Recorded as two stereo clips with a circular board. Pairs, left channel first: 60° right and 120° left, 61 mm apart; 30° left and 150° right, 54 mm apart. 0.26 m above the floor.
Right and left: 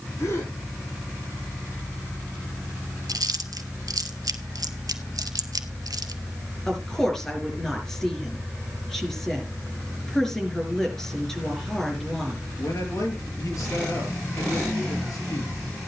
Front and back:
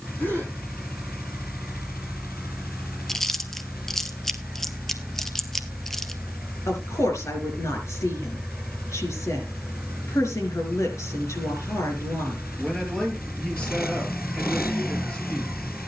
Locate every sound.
0.2 s a gasp: 20° right, 8.5 m
3.1 s chewing: 115° left, 0.9 m
6.7 s a woman speaking: 25° left, 4.5 m
12.6 s a man speaking: 45° right, 5.5 m